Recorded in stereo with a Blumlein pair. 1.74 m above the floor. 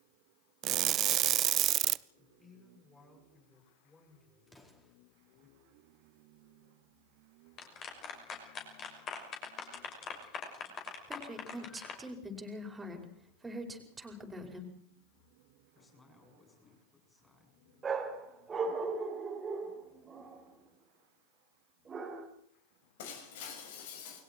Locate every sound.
0.6 s crushing: 35° right, 0.5 m
2.2 s a man speaking: 15° left, 8 m
4.5 s an explosion: 10° left, 4.5 m
7.6 s a clap: 30° left, 6 m
11.1 s a woman speaking: 10° right, 5.5 m
15.8 s a man speaking: 10° left, 7.5 m
17.8 s a dog barking: 20° right, 3.5 m
23.0 s breaking glass: 55° left, 5.5 m